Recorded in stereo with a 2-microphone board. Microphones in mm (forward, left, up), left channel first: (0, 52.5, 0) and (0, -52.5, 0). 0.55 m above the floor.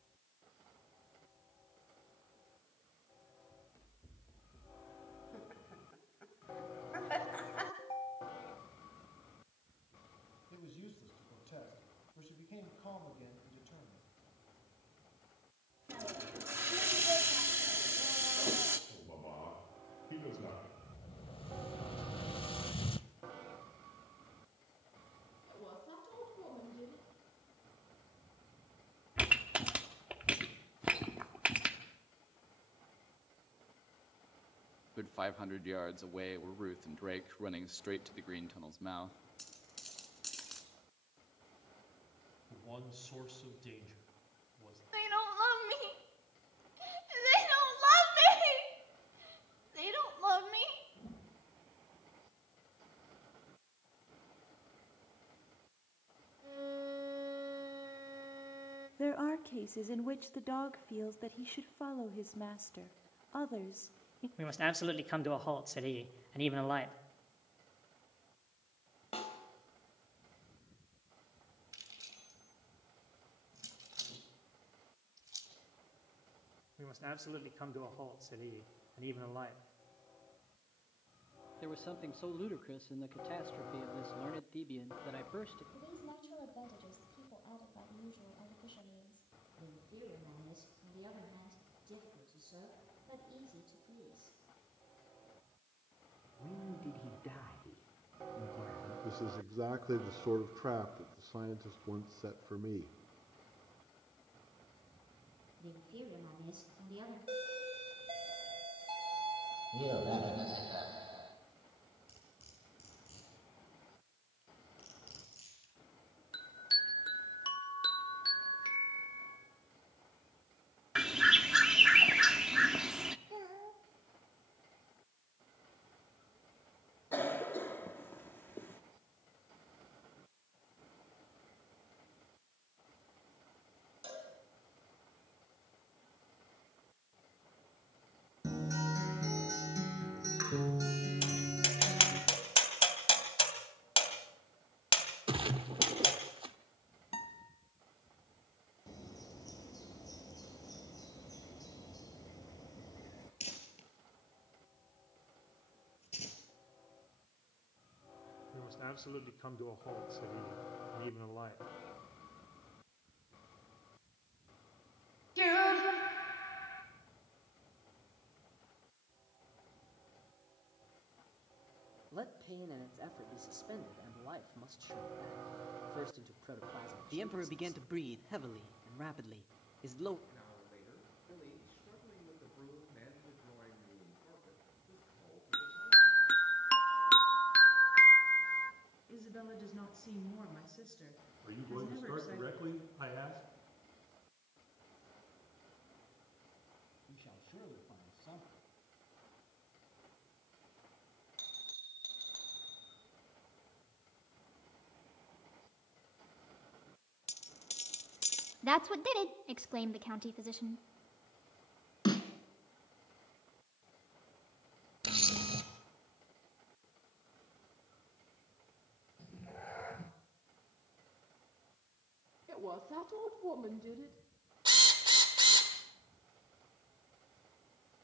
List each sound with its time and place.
3.5 s running footsteps: 30° left (ahead or behind), 7 m; by 5.2 s 20° left (ahead or behind), 7 m
5.3 s laughter: 15° left (ahead or behind), 4 m
7.8 s a ringtone: 60° left (ahead or behind), 1.8 m
10.5 s a man speaking: 75° left (ahead or behind), 4.5 m
15.9 s a hiss: 20° right (ahead or behind), 1.4 m
18.9 s a man speaking: 35° left (ahead or behind), 10 m
20.8 s an explosion: 55° left (ahead or behind), 0.6 m
25.5 s a woman speaking: 55° left (ahead or behind), 7 m
29.2 s a pop: 10° right (ahead or behind), 1.4 m
35.0 s a man speaking: 5° right (ahead or behind), 0.7 m
39.4 s a dropped coin: centre (ahead or behind), 2.5 m
42.5 s a man speaking: centre (ahead or behind), 4 m
44.9 s crying: 25° right (ahead or behind), 1.1 m
51.0 s a whoosh: 75° left (ahead or behind), 7 m
56.4 s a violin: 35° right (ahead or behind), 0.9 m
59.0 s a woman speaking: 20° left (ahead or behind), 0.8 m
64.4 s a man speaking: centre (ahead or behind), 1.0 m
69.1 s a snare drum: 70° left (ahead or behind), 3.5 m
71.7 s keys jangling: 30° right (ahead or behind), 2 m
76.8 s a man speaking: 35° right (ahead or behind), 1.3 m
81.6 s a man speaking: 10° left (ahead or behind), 0.9 m
85.7 s a woman speaking: 45° left (ahead or behind), 3 m
89.6 s a woman speaking: 45° right (ahead or behind), 9.5 m
96.4 s a man speaking: 15° left (ahead or behind), 1.6 m
99.0 s a man speaking: 35° right (ahead or behind), 1.0 m
105.6 s a woman speaking: 45° right (ahead or behind), 5.5 m
107.3 s a doorbell: 55° right (ahead or behind), 3.5 m
112.1 s cutlery clinking: 65° left (ahead or behind), 7 m
116.3 s a chime: 45° left (ahead or behind), 2 m
121.0 s a bird: 5° right (ahead or behind), 0.9 m
123.3 s a child speaking: 40° right (ahead or behind), 1.5 m
127.1 s a cough: 20° left (ahead or behind), 0.6 m
134.0 s a cowbell: 60° right (ahead or behind), 4 m
138.4 s a guitar: 30° right (ahead or behind), 6.5 m
141.2 s tapping: 60° left (ahead or behind), 2.5 m
145.3 s a splash: 55° right (ahead or behind), 1.0 m
147.1 s a guitar: 75° left (ahead or behind), 1.8 m
148.9 s a bird: 35° left (ahead or behind), 2.5 m
153.4 s crumpling: 85° left, 2.5 m
158.5 s a man speaking: 45° left (ahead or behind), 1.2 m
165.4 s singing: 30° left (ahead or behind), 2.5 m
172.1 s a man speaking: 40° right (ahead or behind), 1.3 m
177.1 s a man speaking: 5° right (ahead or behind), 0.8 m
180.3 s a man speaking: 15° left (ahead or behind), 7.5 m
185.5 s a chime: 10° left (ahead or behind), 0.7 m
189.1 s a woman speaking: 5° left (ahead or behind), 6.5 m
191.4 s a man speaking: 35° right (ahead or behind), 4.5 m
197.1 s a man speaking: 50° left (ahead or behind), 4 m
201.4 s a bell: 25° left (ahead or behind), 4.5 m
207.3 s a dropped coin: 85° left, 0.6 m
208.6 s a woman speaking: 10° right (ahead or behind), 0.7 m
212.1 s a snare drum: 45° left (ahead or behind), 1.9 m
215.0 s a camera shutter: 55° right (ahead or behind), 1.6 m
219.2 s a cat meowing: 15° left (ahead or behind), 1.4 m
222.5 s a woman speaking: 35° right (ahead or behind), 1.1 m
224.7 s a drill: 45° right (ahead or behind), 2 m